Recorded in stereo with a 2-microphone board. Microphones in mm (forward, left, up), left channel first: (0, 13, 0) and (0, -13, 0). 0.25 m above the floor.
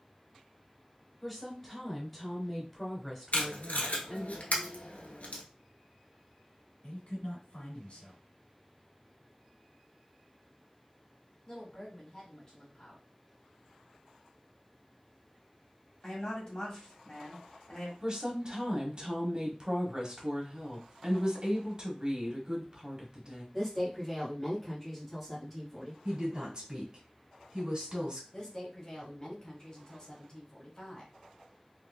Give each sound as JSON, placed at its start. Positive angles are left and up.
{"t": 1.2, "sound": "a woman speaking", "side_deg": 0, "distance_m": 1.0}
{"t": 3.3, "sound": "tape being pulled", "side_deg": 85, "distance_m": 1.0}
{"t": 6.8, "sound": "a man speaking", "side_deg": 55, "distance_m": 1.8}
{"t": 11.5, "sound": "a woman speaking", "side_deg": 20, "distance_m": 2.0}
{"t": 16.0, "sound": "a woman speaking", "side_deg": 30, "distance_m": 1.8}
{"t": 18.0, "sound": "a woman speaking", "side_deg": -40, "distance_m": 1.1}
{"t": 23.5, "sound": "a woman speaking", "side_deg": 0, "distance_m": 1.6}
{"t": 26.1, "sound": "a woman speaking", "side_deg": -40, "distance_m": 2.0}
{"t": 28.3, "sound": "a woman speaking", "side_deg": 25, "distance_m": 1.2}